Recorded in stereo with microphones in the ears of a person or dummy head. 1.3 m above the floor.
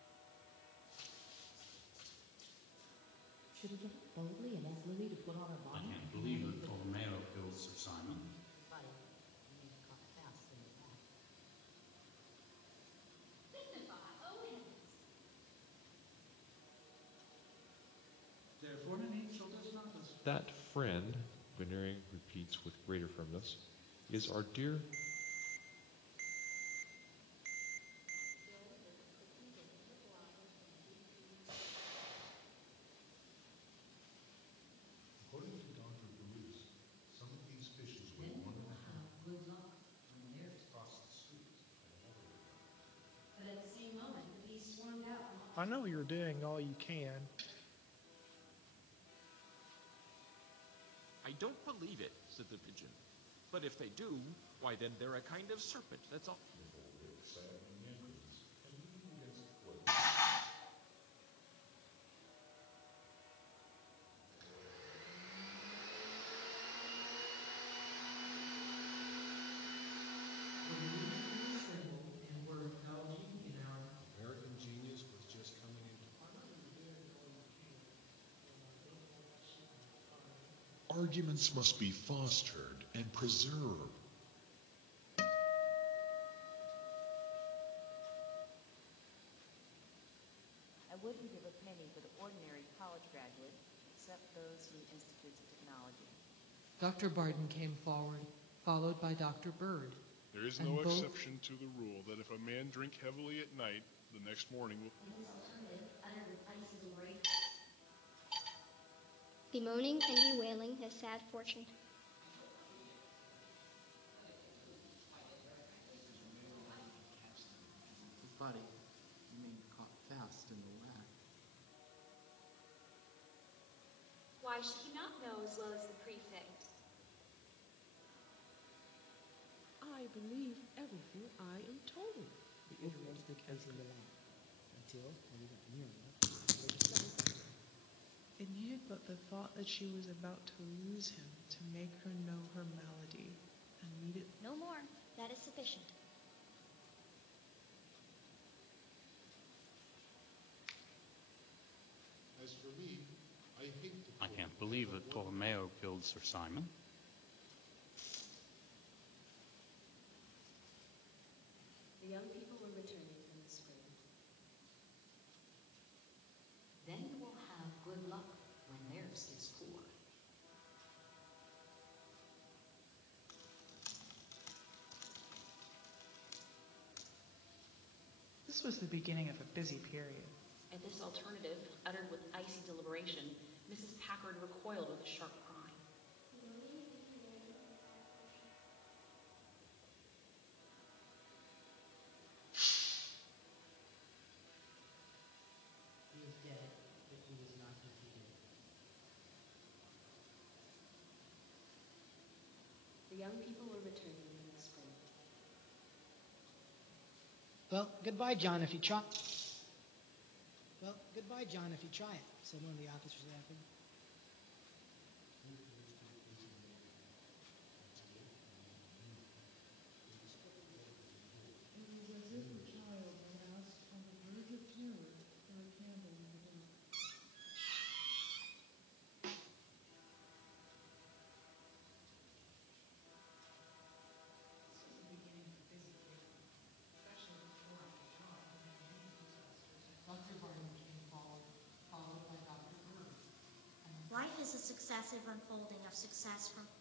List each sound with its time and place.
0.9 s crumpling: 35° left (ahead or behind), 5 m
3.5 s a woman speaking: 40° right (ahead or behind), 1.5 m
5.7 s a man speaking: 55° left (ahead or behind), 3.5 m
8.6 s a woman speaking: 75° left (ahead or behind), 4 m
13.5 s a woman speaking: 10° right (ahead or behind), 7.5 m
18.6 s a man speaking: 75° right (ahead or behind), 2.5 m
20.2 s a man speaking: 35° left (ahead or behind), 0.9 m
24.9 s a ringtone: 75° right (ahead or behind), 0.9 m
28.4 s a woman speaking: 20° right (ahead or behind), 5 m
31.5 s an explosion: 25° right (ahead or behind), 2.5 m
35.2 s a man speaking: 45° left (ahead or behind), 5.5 m
38.1 s a woman speaking: 60° right (ahead or behind), 7.5 m
40.7 s a man speaking: 25° right (ahead or behind), 6.5 m
43.4 s a woman speaking: 30° right (ahead or behind), 9.5 m
45.6 s a man speaking: 15° left (ahead or behind), 0.6 m
47.4 s a snare drum: 60° right (ahead or behind), 7 m
51.2 s a man speaking: 70° right (ahead or behind), 0.5 m
56.5 s a man speaking: 15° right (ahead or behind), 4.5 m
59.9 s dishes clattering: 15° left (ahead or behind), 1.3 m
64.3 s a blender: 80° right, 8.5 m
70.6 s a woman speaking: 55° right (ahead or behind), 4.5 m
74.0 s a man speaking: 40° left (ahead or behind), 3 m
76.2 s a man speaking: 35° right (ahead or behind), 4 m
80.9 s a man speaking: 55° right (ahead or behind), 1.1 m
85.2 s a guitar: 40° left (ahead or behind), 0.6 m
90.9 s a woman speaking: 15° left (ahead or behind), 1.6 m
96.8 s a woman speaking: 50° right (ahead or behind), 0.9 m
100.3 s a man speaking: 50° left (ahead or behind), 0.6 m
105.0 s a woman speaking: centre (ahead or behind), 9 m
107.2 s cutlery clinking: 5° right (ahead or behind), 1.6 m
109.5 s a woman speaking: 5° right (ahead or behind), 1.1 m
112.2 s a man speaking: 75° right (ahead or behind), 9 m
115.9 s a man speaking: 50° right (ahead or behind), 7 m
118.2 s a woman speaking: 85° right, 1.5 m
124.4 s a woman speaking: 5° right (ahead or behind), 4 m
129.8 s a woman speaking: 5° left (ahead or behind), 1.0 m
132.8 s a man speaking: 35° left (ahead or behind), 1.1 m
136.2 s tearing paper: 75° left (ahead or behind), 1.4 m
138.4 s a woman speaking: 5° left (ahead or behind), 1.7 m
144.4 s a woman speaking: 10° left (ahead or behind), 1.2 m
150.7 s a finger snap: centre (ahead or behind), 1.0 m
152.4 s a man speaking: 35° right (ahead or behind), 3.5 m
154.2 s a man speaking: 15° left (ahead or behind), 0.5 m
158.0 s a dropped coin: 15° left (ahead or behind), 1.3 m
162.0 s a woman speaking: 55° left (ahead or behind), 3.5 m
166.8 s a woman speaking: 5° right (ahead or behind), 4 m
173.3 s typing on a keyboard: 15° left (ahead or behind), 1.6 m
178.5 s a woman speaking: 20° right (ahead or behind), 1.4 m
180.7 s a woman speaking: 5° right (ahead or behind), 4 m
186.3 s a woman speaking: 55° right (ahead or behind), 8.5 m
192.5 s breaking glass: 5° right (ahead or behind), 8.5 m
196.1 s a man speaking: 70° right (ahead or behind), 4 m
203.1 s a woman speaking: centre (ahead or behind), 2.5 m
207.7 s a man speaking: 10° right (ahead or behind), 0.9 m
209.1 s cutlery clinking: 55° right (ahead or behind), 7.5 m
210.8 s a man speaking: 45° left (ahead or behind), 0.9 m
215.4 s a man speaking: 85° left, 5.5 m
221.7 s a woman speaking: 40° right (ahead or behind), 1.8 m
226.9 s a squeak: 35° right (ahead or behind), 1.0 m
229.2 s a snare drum: 45° right (ahead or behind), 0.7 m
234.7 s a woman speaking: 55° right (ahead or behind), 5.5 m
240.1 s a woman speaking: 20° left (ahead or behind), 9 m
244.1 s a woman speaking: 70° right (ahead or behind), 2 m